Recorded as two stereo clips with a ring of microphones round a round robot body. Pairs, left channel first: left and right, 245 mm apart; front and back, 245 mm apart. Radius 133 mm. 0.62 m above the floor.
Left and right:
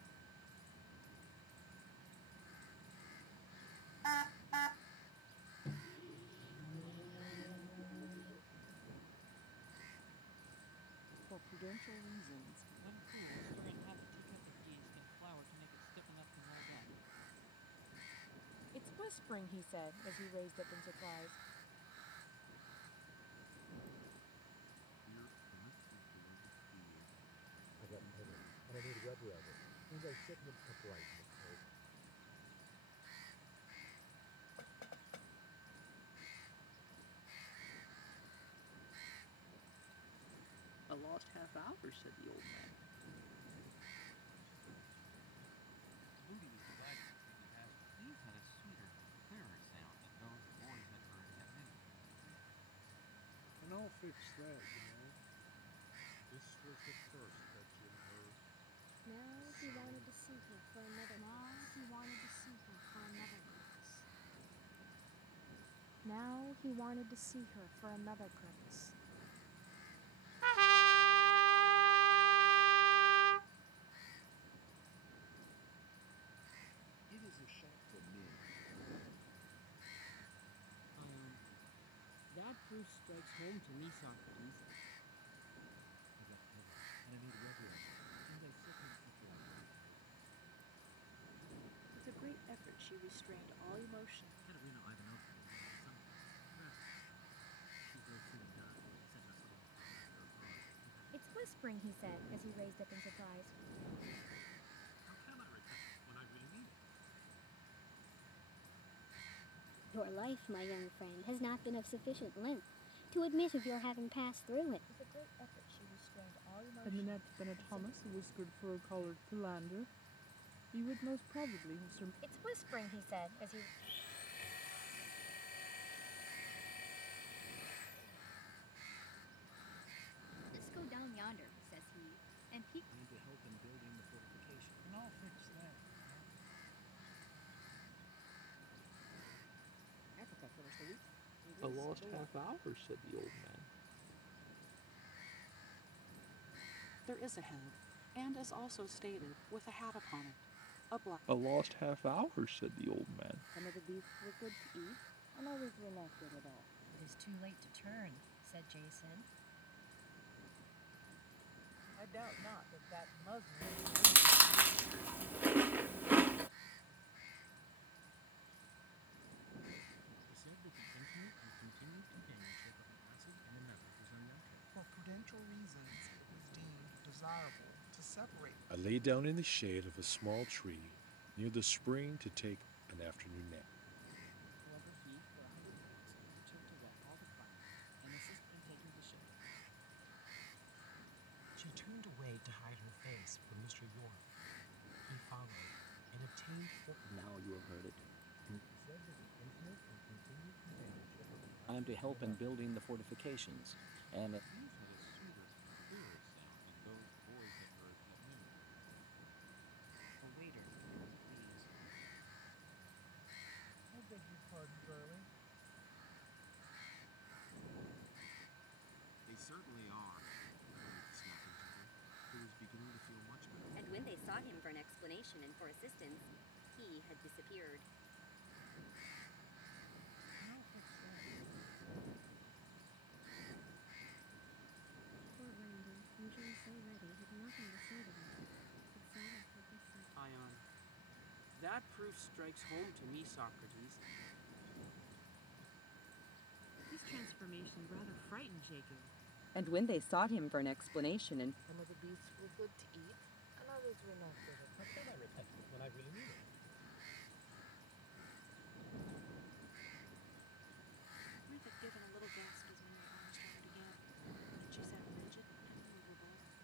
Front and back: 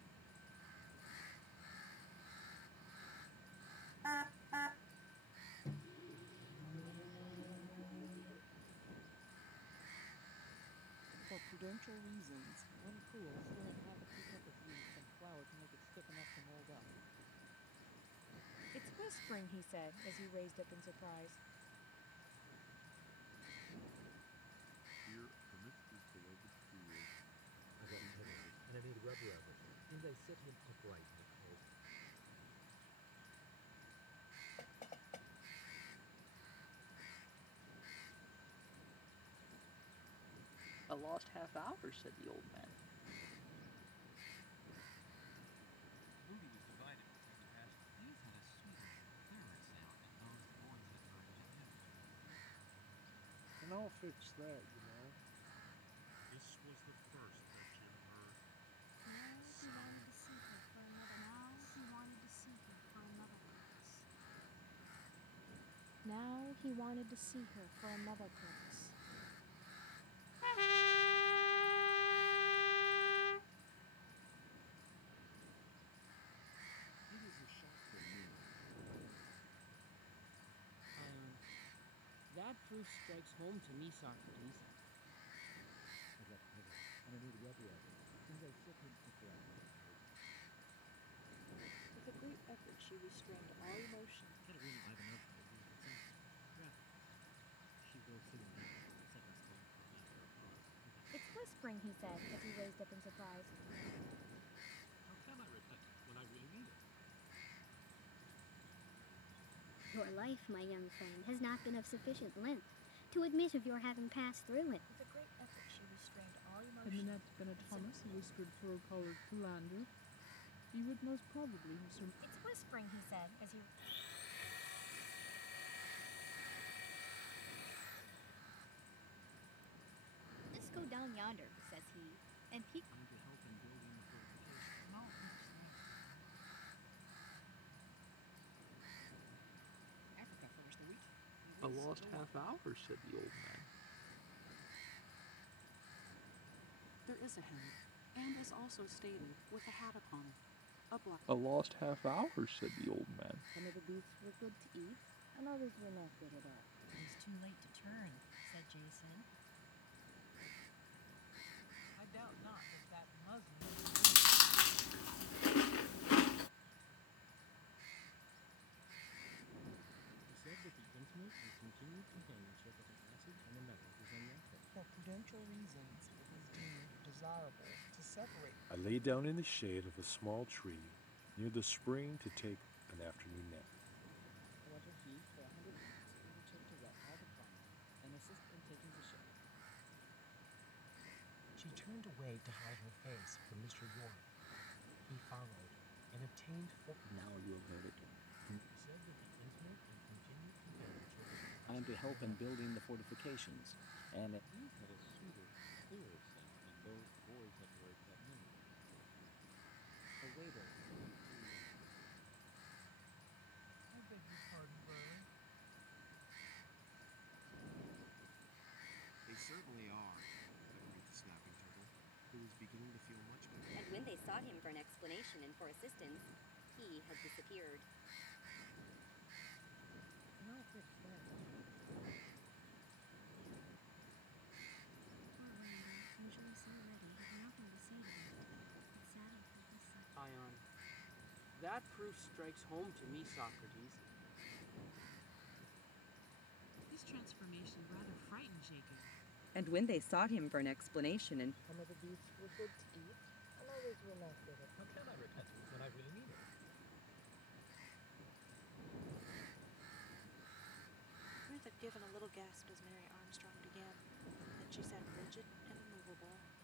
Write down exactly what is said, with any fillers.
For prudential reasons. When clear, stir in half a teaspoon of yeast and flour to make it stiff enough to mold in. It's whispering, he said, as he raised up in surprise. Here, the mistress beloved school. I got headache, and I need a rub rub it. Things I sit with the bright in the cold. A lost half hour, said the old man. The booty was divided between the passengers. You had a sweeter, clearer sound than those boys had heard in a minute. And I'll fix that, you know. This was the first that Jim heard. Well, he wanted to seek her for another now. He wanted to seek her for another purpose. Now he wanted to seek her for another purpose. It is a shot for me. Um, that proof strikes home to me, Socrates. I got heavy, and I need a rubber on it. Things I sit in before. With a great effort, she restrained all emotion. Katerina Ivanovna is doing something. Rest. She goes sitting down, set us down after a pause. It's whispering, he said, as he raised up in surprise. How can I repent when I really mean it? Your life, my young friend, has not been of sufficient length to admit of your having passed through it. With a great effort, she restrained all emotion. Had Nanette been a Thomas who whispered fur-collared Philander, he would most probably have some... It's whispering, he said, as he... Let's go down yonder, says he, and he... I need to help in building the fortification. And I'll fix that. Africa first, a week. A lost half hour, said the old man. There is a head, and as also stated, with a hat upon it. A black... A lost half hour, said the old man. Some of the beef were good to eat, and others were not good at all. It is too late to turn, said Jason. I doubt not that that Muslim... He said that the intimate and continued companionship of an acid and a metal was unwanted. For prudential reasons, it was deemed desirable to separate. I lay down in the shade of a small tree near the spring to take an afternoon nap. However, he, for a hundred miles, undertook to walk by the pond and assist in taking the shade. She turned away to hide her face from Mister York. He followed and obtained for... Now you have heard it. He said that the intimate and continued companionship... I am to help in building the fortifications, and... It... These had a sweeter, clearer sound than those boys had heard in that minute. The waiter... I beg your pardon, boy. They certainly are. Who was beginning to feel much better. And when they sought him for an explanation and for assistance, he had disappeared. Ion, that proof strikes home to me, Socrates. This transformation rather frightened Jacob. And when they sought him for an explanation and... Some of the beasts were good to eat, and others were not good. How can I repent when I really mean it? Ruth had given a little gasp as Mary Armstrong began, but she sat rigid and immovable.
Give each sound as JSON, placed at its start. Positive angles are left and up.
{"t": 4.0, "sound": "a car horn", "azimuth_deg": -95}
{"t": 5.7, "sound": "a microwave", "azimuth_deg": 50}
{"t": 11.3, "sound": "a woman speaking", "azimuth_deg": 140}
{"t": 12.8, "sound": "a man speaking", "azimuth_deg": -100}
{"t": 18.7, "sound": "a woman speaking", "azimuth_deg": 35}
{"t": 25.1, "sound": "a man speaking", "azimuth_deg": 90}
{"t": 27.8, "sound": "a man speaking", "azimuth_deg": 165}
{"t": 34.6, "sound": "knocking", "azimuth_deg": 55}
{"t": 40.9, "sound": "a man speaking", "azimuth_deg": 85}
{"t": 46.2, "sound": "a man speaking", "azimuth_deg": 40}
{"t": 48.0, "sound": "a man speaking", "azimuth_deg": 5}
{"t": 53.6, "sound": "a man speaking", "azimuth_deg": 125}
{"t": 56.3, "sound": "a man speaking", "azimuth_deg": 165}
{"t": 59.0, "sound": "a woman speaking", "azimuth_deg": -20}
{"t": 61.2, "sound": "a woman speaking", "azimuth_deg": 20}
{"t": 66.0, "sound": "a woman speaking", "azimuth_deg": -150}
{"t": 70.4, "sound": "a trumpet", "azimuth_deg": -65}
{"t": 77.1, "sound": "a man speaking", "azimuth_deg": 35}
{"t": 81.0, "sound": "a man speaking", "azimuth_deg": 140}
{"t": 86.2, "sound": "a man speaking", "azimuth_deg": -75}
{"t": 92.0, "sound": "a woman speaking", "azimuth_deg": -60}
{"t": 94.4, "sound": "a man speaking", "azimuth_deg": 55}
{"t": 101.1, "sound": "a woman speaking", "azimuth_deg": -85}
{"t": 105.1, "sound": "a man speaking", "azimuth_deg": 65}
{"t": 109.9, "sound": "a woman speaking", "azimuth_deg": 25}
{"t": 114.9, "sound": "a woman speaking", "azimuth_deg": 165}
{"t": 116.8, "sound": "a woman speaking", "azimuth_deg": -10}
{"t": 122.2, "sound": "a woman speaking", "azimuth_deg": -5}
{"t": 123.8, "sound": "a blender", "azimuth_deg": 40}
{"t": 130.5, "sound": "a woman speaking", "azimuth_deg": 130}
{"t": 132.9, "sound": "a man speaking", "azimuth_deg": -35}
{"t": 134.8, "sound": "a man speaking", "azimuth_deg": -35}
{"t": 140.2, "sound": "a man speaking", "azimuth_deg": -170}
{"t": 141.6, "sound": "a man speaking", "azimuth_deg": -150}
{"t": 147.1, "sound": "a woman speaking", "azimuth_deg": 5}
{"t": 151.3, "sound": "a man speaking", "azimuth_deg": -125}
{"t": 153.6, "sound": "a woman speaking", "azimuth_deg": 175}
{"t": 156.9, "sound": "a woman speaking", "azimuth_deg": -45}
{"t": 162.0, "sound": "a woman speaking", "azimuth_deg": -10}
{"t": 163.6, "sound": "chewing", "azimuth_deg": -10}
{"t": 170.3, "sound": "a man speaking", "azimuth_deg": -110}
{"t": 174.8, "sound": "a woman speaking", "azimuth_deg": -115}
{"t": 178.7, "sound": "a man speaking", "azimuth_deg": -75}
{"t": 184.7, "sound": "a man speaking", "azimuth_deg": -70}
{"t": 191.6, "sound": "a woman speaking", "azimuth_deg": -90}
{"t": 197.0, "sound": "a man speaking", "azimuth_deg": -170}
{"t": 198.7, "sound": "a man speaking", "azimuth_deg": 170}
{"t": 201.7, "sound": "a man speaking", "azimuth_deg": -40}
{"t": 204.5, "sound": "a man speaking", "azimuth_deg": -70}
{"t": 210.2, "sound": "a man speaking", "azimuth_deg": -100}
{"t": 213.9, "sound": "a man speaking", "azimuth_deg": -170}
{"t": 219.3, "sound": "a man speaking", "azimuth_deg": 130}
{"t": 223.8, "sound": "a woman speaking", "azimuth_deg": 50}
{"t": 230.4, "sound": "a man speaking", "azimuth_deg": -95}
{"t": 235.4, "sound": "a woman speaking", "azimuth_deg": -175}
{"t": 240.2, "sound": "a man speaking", "azimuth_deg": -90}
{"t": 246.9, "sound": "a woman speaking", "azimuth_deg": 10}
{"t": 249.6, "sound": "a woman speaking", "azimuth_deg": 25}
{"t": 251.7, "sound": "a woman speaking", "azimuth_deg": -75}
{"t": 254.8, "sound": "a man speaking", "azimuth_deg": 40}
{"t": 261.5, "sound": "a woman speaking", "azimuth_deg": 90}